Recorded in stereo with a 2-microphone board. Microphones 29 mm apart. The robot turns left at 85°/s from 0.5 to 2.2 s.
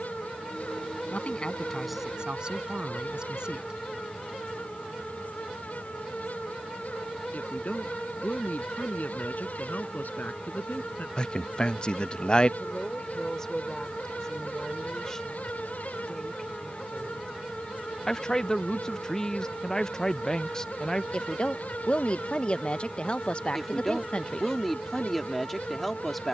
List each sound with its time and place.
1.1 s a man speaking: 60° left; by 3.8 s 35° right
7.3 s a woman speaking: 60° left (ahead or behind)
11.2 s a man speaking: 35° left (ahead or behind)
12.6 s a woman speaking: 20° left (ahead or behind)
18.1 s a man speaking: 20° left (ahead or behind)
21.1 s a woman speaking: 35° left (ahead or behind)
23.6 s a woman speaking: 10° left (ahead or behind)